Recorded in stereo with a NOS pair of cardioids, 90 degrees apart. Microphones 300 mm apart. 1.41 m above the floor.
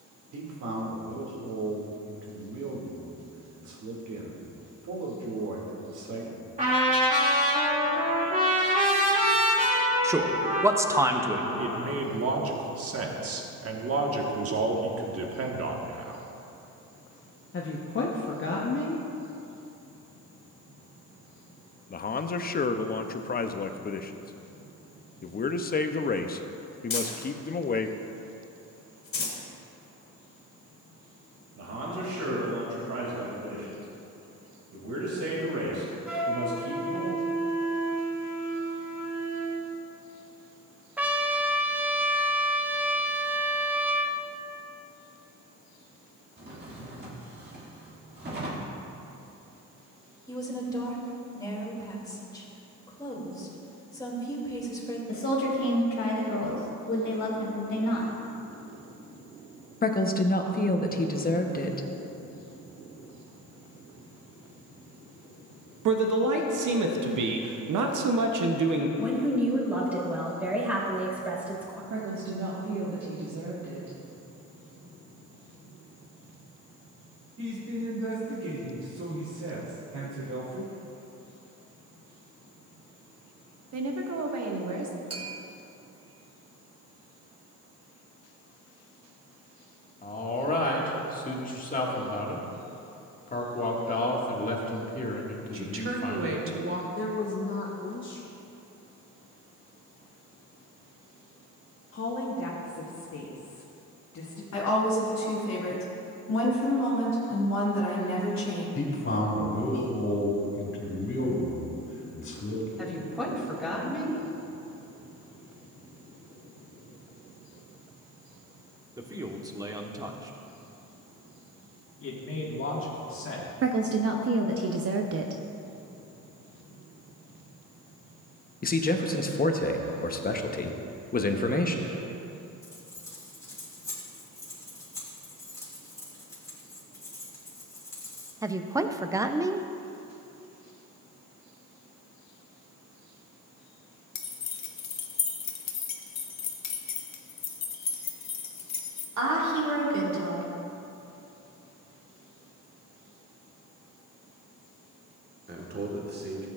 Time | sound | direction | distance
0.3 | a man speaking | 65° right | 2.5 m
6.6 | a trumpet | 25° right | 2.5 m
10.0 | a man speaking | 10° right | 0.8 m
11.6 | a man speaking | 45° right | 1.5 m
17.5 | a woman speaking | 40° left | 1.0 m
21.9 | a man speaking | 30° left | 0.6 m
26.9 | crumpling | 45° left | 3 m
31.6 | a man speaking | 60° right | 2.5 m
36.1 | a flute | 5° right | 1.6 m
41.0 | a trumpet | 5° right | 0.5 m
46.4 | a drawer | 30° right | 2 m
50.3 | a woman speaking | 10° left | 3 m
55.1 | a woman speaking | 40° left | 2.5 m
59.8 | a woman speaking | 30° left | 1.0 m
65.8 | a man speaking | 65° right | 0.9 m
69.0 | a woman speaking | 5° right | 3 m
71.9 | a woman speaking | 55° right | 1.7 m
77.4 | a man speaking | 55° right | 3 m
83.7 | a woman speaking | 55° right | 1.6 m
85.1 | tapping | 15° right | 3 m
90.0 | a man speaking | 25° left | 1.9 m
95.5 | a woman speaking | 40° right | 2.0 m
97.0 | a woman speaking | 40° left | 1.1 m
101.9 | a woman speaking | 45° left | 1.5 m
104.5 | a woman speaking | 55° left | 2.5 m
108.8 | a man speaking | 40° left | 3.5 m
112.8 | a woman speaking | straight ahead | 2.5 m
119.0 | a man speaking | 10° right | 1.1 m
122.0 | a man speaking | 40° left | 1.8 m
123.6 | a woman speaking | 50° right | 0.7 m
128.6 | a man speaking | 30° left | 0.9 m
132.6 | keys jangling | 10° left | 3 m
138.4 | a woman speaking | 10° right | 0.6 m
144.2 | keys jangling | 60° left | 1.1 m
149.2 | a woman speaking | 55° right | 3 m
155.5 | a man speaking | 30° right | 1.5 m